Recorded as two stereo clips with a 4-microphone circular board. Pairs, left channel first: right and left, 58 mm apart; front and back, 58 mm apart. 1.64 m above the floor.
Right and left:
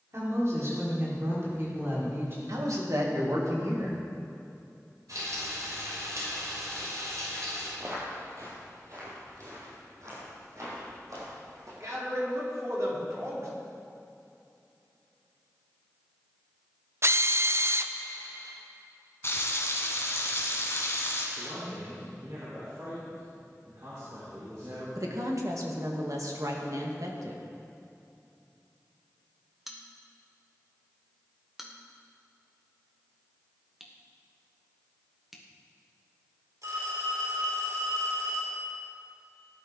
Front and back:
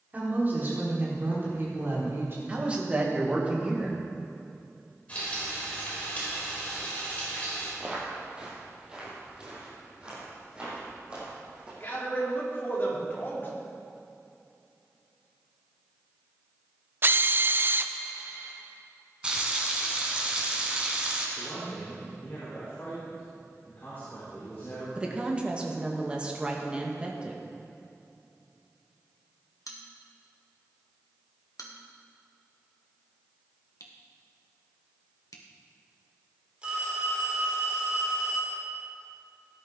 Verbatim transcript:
How Moses, when he had brought the people out of Egypt. How is it that you're working here? Gather and look for them, dogs! For one thing, he never got frightened, and consequently was never. The contrast was nonetheless striking and effective.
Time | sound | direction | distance
0.1 | a woman speaking | 125° left | 4.5 m
2.5 | a man speaking | 115° left | 2.5 m
5.1 | frying | 70° left | 5.5 m
7.8 | footsteps | 110° left | 3 m
11.8 | a man speaking | 55° left | 4 m
17.0 | a drill | 130° left | 0.5 m
19.2 | frying | 110° right | 2 m
21.4 | a man speaking | 60° left | 4.5 m
24.9 | a woman speaking | 110° left | 1.8 m
29.7 | a bell | 5° left | 1.5 m
36.6 | a phone ringing | 110° left | 4.5 m